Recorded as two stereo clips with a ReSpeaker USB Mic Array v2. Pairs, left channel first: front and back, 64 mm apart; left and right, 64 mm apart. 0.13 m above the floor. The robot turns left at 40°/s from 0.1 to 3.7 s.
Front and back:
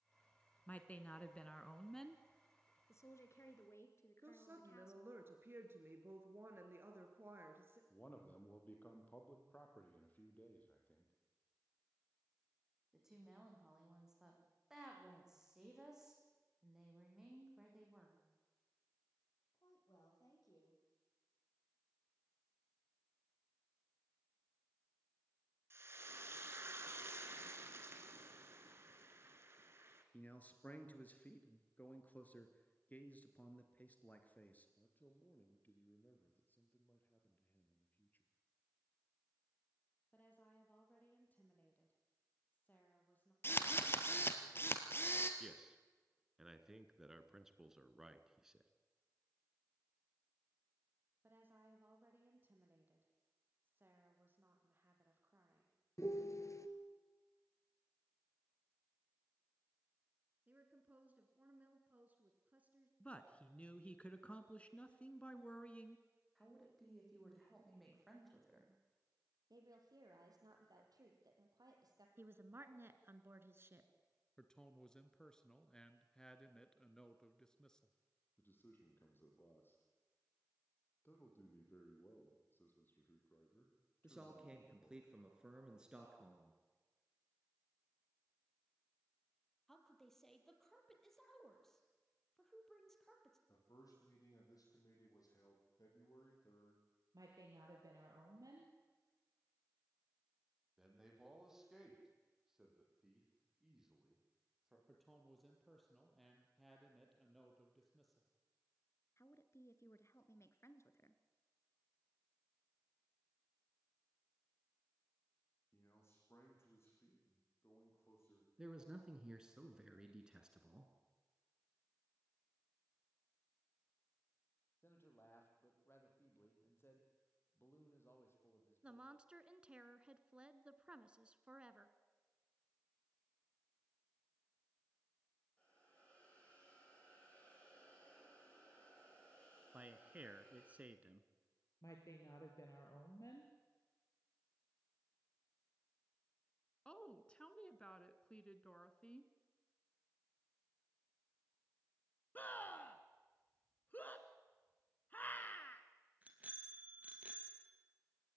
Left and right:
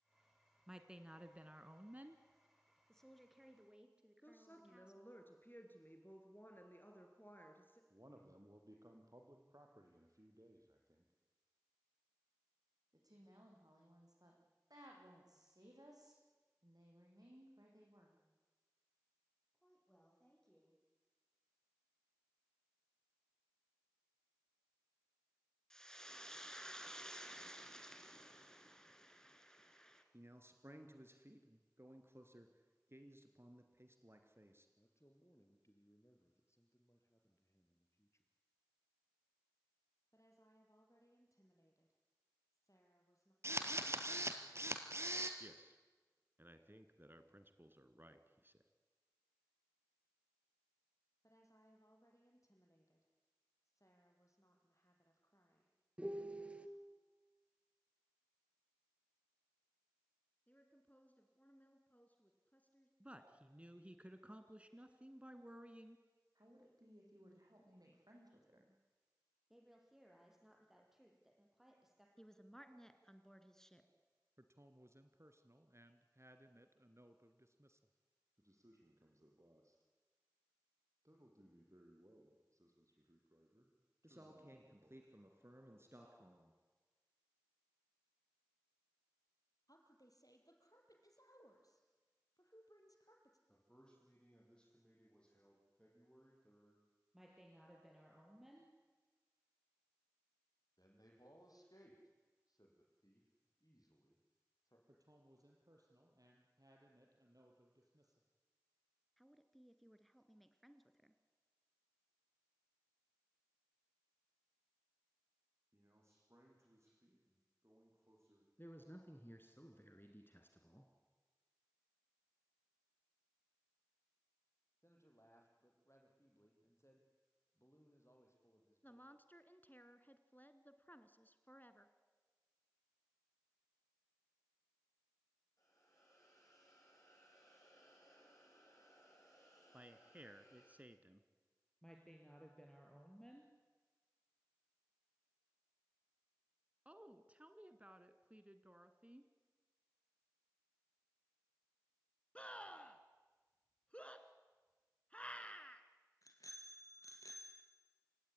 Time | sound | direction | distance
0.7 | a woman speaking | 20° right | 1.2 m
2.9 | a woman speaking | 15° left | 2.5 m
4.2 | a woman speaking | 140° left | 2 m
7.9 | a man speaking | 65° right | 3.5 m
12.9 | a woman speaking | 100° right | 7 m
19.5 | a woman speaking | 10° left | 7 m
25.7 | frying | 165° left | 1.9 m
30.1 | a man speaking | 55° right | 2.5 m
34.8 | a man speaking | 55° left | 3 m
40.1 | a woman speaking | 60° left | 3.5 m
43.4 | a drill | 50° right | 1.6 m
45.4 | a man speaking | 105° right | 1.5 m
51.2 | a woman speaking | 120° left | 4.5 m
56.0 | a piano | 20° right | 1.5 m
60.5 | a woman speaking | 135° left | 2.0 m
63.0 | a man speaking | 45° right | 1.4 m
66.3 | a woman speaking | 90° right | 6.5 m
69.5 | a woman speaking | 175° right | 4.5 m
72.2 | a woman speaking | 170° left | 1.6 m
74.4 | a man speaking | 75° right | 1.6 m
78.4 | a man speaking | 55° right | 4.5 m
84.0 | a man speaking | 110° right | 2 m
89.7 | a woman speaking | 85° left | 3.5 m
93.5 | a man speaking | 15° left | 6 m
97.1 | a woman speaking | 175° right | 4 m
100.8 | a man speaking | 95° left | 5.5 m
104.9 | a man speaking | 90° right | 3.5 m
109.2 | a woman speaking | 5° left | 1.4 m
115.7 | a man speaking | 50° right | 8.5 m
118.6 | a man speaking | 110° left | 1.8 m
124.8 | a man speaking | 50° left | 4.5 m
128.8 | a woman speaking | 120° left | 1.3 m
135.6 | a hiss | 65° left | 7 m
139.7 | a man speaking | 135° right | 1.3 m
141.8 | a woman speaking | 10° left | 2.5 m
146.8 | a woman speaking | 50° right | 1.2 m
152.3 | a scream | 35° left | 1.3 m
156.2 | a bicycle bell | 115° left | 2.5 m